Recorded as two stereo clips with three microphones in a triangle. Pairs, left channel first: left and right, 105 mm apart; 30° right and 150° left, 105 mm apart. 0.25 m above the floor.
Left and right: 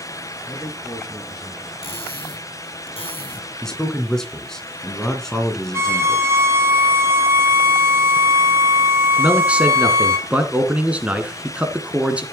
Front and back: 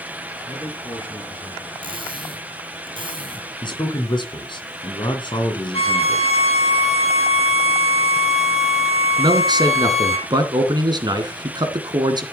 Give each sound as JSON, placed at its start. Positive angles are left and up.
{"t": 0.5, "sound": "a man speaking", "azimuth_deg": 10, "distance_m": 7.0}
{"t": 1.8, "sound": "cutlery clinking", "azimuth_deg": 115, "distance_m": 3.0}
{"t": 3.6, "sound": "a man speaking", "azimuth_deg": 5, "distance_m": 3.0}
{"t": 5.7, "sound": "a violin", "azimuth_deg": -25, "distance_m": 3.0}
{"t": 9.2, "sound": "a man speaking", "azimuth_deg": -165, "distance_m": 2.5}